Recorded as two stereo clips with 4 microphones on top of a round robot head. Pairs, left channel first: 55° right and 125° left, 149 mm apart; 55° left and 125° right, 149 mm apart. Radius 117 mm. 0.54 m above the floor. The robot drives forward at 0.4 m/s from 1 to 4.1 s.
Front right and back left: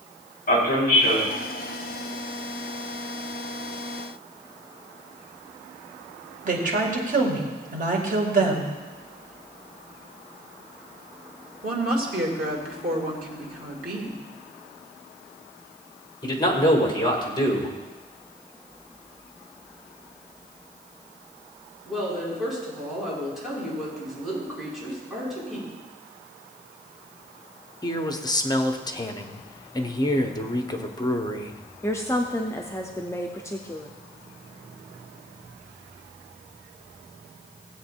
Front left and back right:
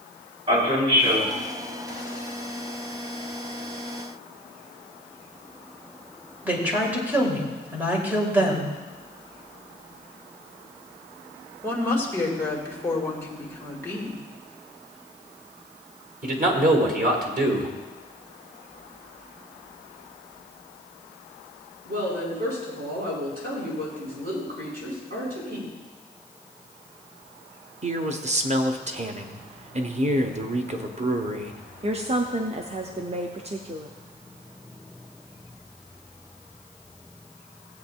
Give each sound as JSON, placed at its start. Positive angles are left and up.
{"t": 0.5, "sound": "a man speaking", "azimuth_deg": -75, "distance_m": 4.0}
{"t": 6.5, "sound": "a woman speaking", "azimuth_deg": 155, "distance_m": 2.5}
{"t": 11.6, "sound": "a woman speaking", "azimuth_deg": 130, "distance_m": 2.5}
{"t": 16.2, "sound": "a man speaking", "azimuth_deg": -110, "distance_m": 2.0}
{"t": 21.9, "sound": "a woman speaking", "azimuth_deg": -145, "distance_m": 5.5}
{"t": 27.8, "sound": "a man speaking", "azimuth_deg": -110, "distance_m": 1.1}
{"t": 31.8, "sound": "a woman speaking", "azimuth_deg": -115, "distance_m": 0.8}